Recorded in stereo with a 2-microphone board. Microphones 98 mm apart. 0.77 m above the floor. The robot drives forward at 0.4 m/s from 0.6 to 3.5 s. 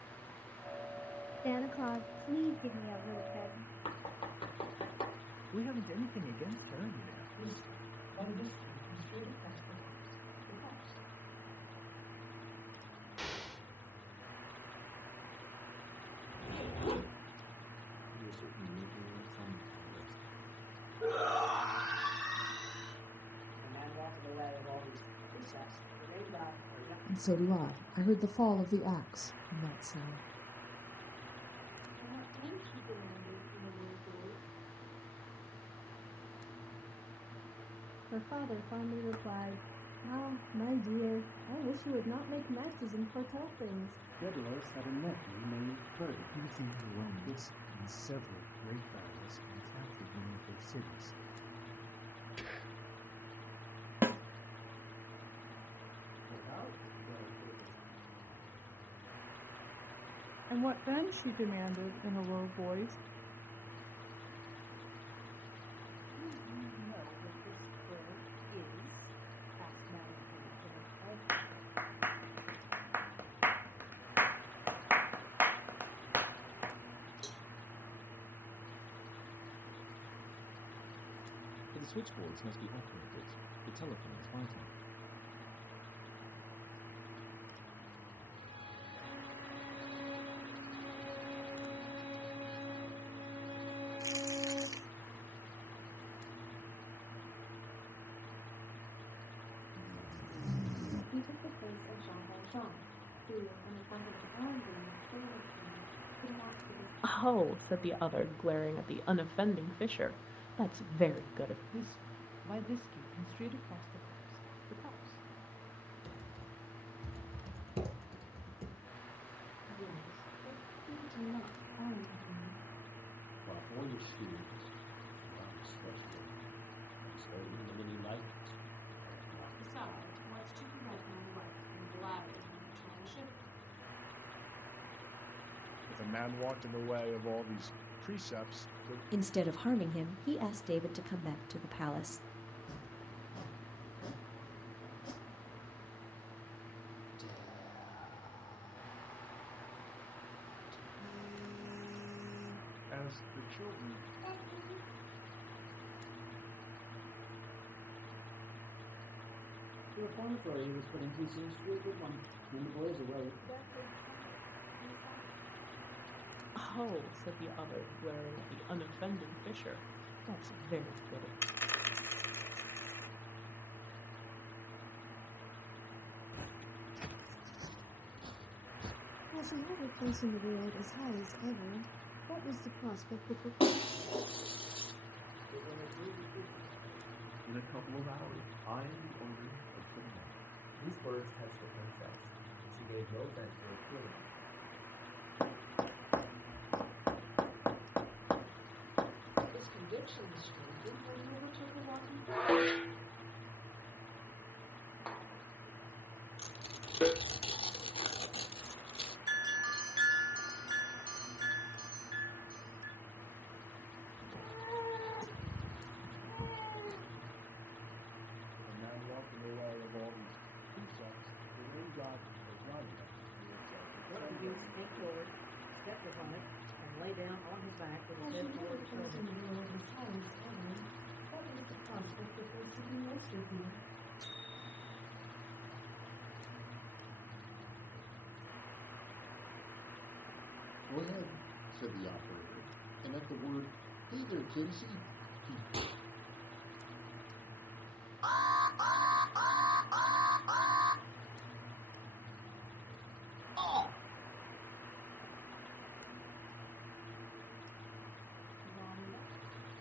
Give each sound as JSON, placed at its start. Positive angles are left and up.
{"t": 1.4, "sound": "a woman speaking", "side_deg": 20, "distance_m": 0.8}
{"t": 3.9, "sound": "knocking", "side_deg": 75, "distance_m": 2.5}
{"t": 5.5, "sound": "a man speaking", "side_deg": 20, "distance_m": 0.6}
{"t": 7.3, "sound": "a woman speaking", "side_deg": 60, "distance_m": 4.5}
{"t": 13.2, "sound": "an explosion", "side_deg": -5, "distance_m": 1.1}
{"t": 16.3, "sound": "a zipper", "side_deg": 80, "distance_m": 3.0}
{"t": 18.1, "sound": "a man speaking", "side_deg": -5, "distance_m": 2.0}
{"t": 21.0, "sound": "a shout", "side_deg": -5, "distance_m": 1.7}
{"t": 23.6, "sound": "a man speaking", "side_deg": -45, "distance_m": 5.5}
{"t": 27.1, "sound": "a woman speaking", "side_deg": 40, "distance_m": 0.6}
{"t": 32.0, "sound": "a woman speaking", "side_deg": -55, "distance_m": 6.0}
{"t": 38.1, "sound": "a woman speaking", "side_deg": -35, "distance_m": 0.7}
{"t": 44.2, "sound": "a man speaking", "side_deg": 10, "distance_m": 1.3}
{"t": 46.3, "sound": "a man speaking", "side_deg": 35, "distance_m": 0.6}
{"t": 52.4, "sound": "whispering", "side_deg": -5, "distance_m": 0.5}
{"t": 54.0, "sound": "a snare drum", "side_deg": -20, "distance_m": 0.8}
{"t": 56.3, "sound": "a man speaking", "side_deg": 35, "distance_m": 4.0}
{"t": 60.5, "sound": "a woman speaking", "side_deg": -30, "distance_m": 0.5}
{"t": 66.2, "sound": "a woman speaking", "side_deg": -20, "distance_m": 1.3}
{"t": 71.3, "sound": "a clap", "side_deg": -20, "distance_m": 0.8}
{"t": 77.2, "sound": "a cowbell", "side_deg": 0, "distance_m": 0.7}
{"t": 81.8, "sound": "a man speaking", "side_deg": 50, "distance_m": 0.7}
{"t": 88.3, "sound": "a violin", "side_deg": -65, "distance_m": 3.0}
{"t": 94.0, "sound": "keys jangling", "side_deg": -35, "distance_m": 0.6}
{"t": 99.8, "sound": "tape being pulled", "side_deg": -35, "distance_m": 1.3}
{"t": 101.1, "sound": "a woman speaking", "side_deg": 50, "distance_m": 1.6}
{"t": 107.0, "sound": "a woman speaking", "side_deg": 10, "distance_m": 0.6}
{"t": 111.7, "sound": "a woman speaking", "side_deg": -15, "distance_m": 1.0}
{"t": 116.0, "sound": "typing on a keyboard", "side_deg": -75, "distance_m": 2.5}
{"t": 119.7, "sound": "a woman speaking", "side_deg": 40, "distance_m": 2.5}
{"t": 123.5, "sound": "a man speaking", "side_deg": 55, "distance_m": 1.5}
{"t": 129.6, "sound": "a woman speaking", "side_deg": 0, "distance_m": 5.0}
{"t": 135.9, "sound": "a man speaking", "side_deg": 0, "distance_m": 0.5}
{"t": 139.1, "sound": "a woman speaking", "side_deg": 0, "distance_m": 0.9}
{"t": 142.5, "sound": "chopping", "side_deg": 55, "distance_m": 4.0}
{"t": 147.2, "sound": "whispering", "side_deg": 45, "distance_m": 1.1}
{"t": 151.0, "sound": "a phone buzzing", "side_deg": -30, "distance_m": 1.9}
{"t": 152.9, "sound": "a man speaking", "side_deg": -10, "distance_m": 1.2}
{"t": 154.2, "sound": "a child speaking", "side_deg": 75, "distance_m": 3.5}
{"t": 160.0, "sound": "a man speaking", "side_deg": -60, "distance_m": 1.3}
{"t": 163.4, "sound": "a woman speaking", "side_deg": 45, "distance_m": 1.4}
{"t": 166.6, "sound": "a woman speaking", "side_deg": 5, "distance_m": 0.8}
{"t": 171.4, "sound": "a dropped coin", "side_deg": 25, "distance_m": 0.9}
{"t": 176.3, "sound": "footsteps", "side_deg": 20, "distance_m": 1.4}
{"t": 179.3, "sound": "a woman speaking", "side_deg": 30, "distance_m": 0.8}
{"t": 183.6, "sound": "breaking glass", "side_deg": 70, "distance_m": 2.0}
{"t": 185.5, "sound": "a man speaking", "side_deg": -55, "distance_m": 5.5}
{"t": 187.5, "sound": "a man speaking", "side_deg": -20, "distance_m": 1.2}
{"t": 190.8, "sound": "a man speaking", "side_deg": 25, "distance_m": 3.0}
{"t": 195.4, "sound": "tapping", "side_deg": 20, "distance_m": 1.5}
{"t": 199.5, "sound": "a woman speaking", "side_deg": -60, "distance_m": 2.5}
{"t": 202.3, "sound": "dishes clattering", "side_deg": 10, "distance_m": 0.7}
{"t": 206.4, "sound": "tearing paper", "side_deg": 75, "distance_m": 0.8}
{"t": 209.3, "sound": "a doorbell", "side_deg": -45, "distance_m": 1.6}
{"t": 214.2, "sound": "a cat meowing", "side_deg": 40, "distance_m": 1.2}
{"t": 218.6, "sound": "a man speaking", "side_deg": -55, "distance_m": 1.0}
{"t": 224.1, "sound": "a man speaking", "side_deg": -25, "distance_m": 2.0}
{"t": 228.2, "sound": "a woman speaking", "side_deg": 10, "distance_m": 3.5}
{"t": 234.2, "sound": "a microwave", "side_deg": -45, "distance_m": 4.0}
{"t": 240.9, "sound": "a man speaking", "side_deg": 50, "distance_m": 1.5}
{"t": 245.7, "sound": "a gunshot", "side_deg": -75, "distance_m": 1.3}
{"t": 248.2, "sound": "an alarm", "side_deg": -45, "distance_m": 1.4}
{"t": 253.6, "sound": "a shout", "side_deg": -50, "distance_m": 1.5}
{"t": 258.6, "sound": "a woman speaking", "side_deg": 45, "distance_m": 4.5}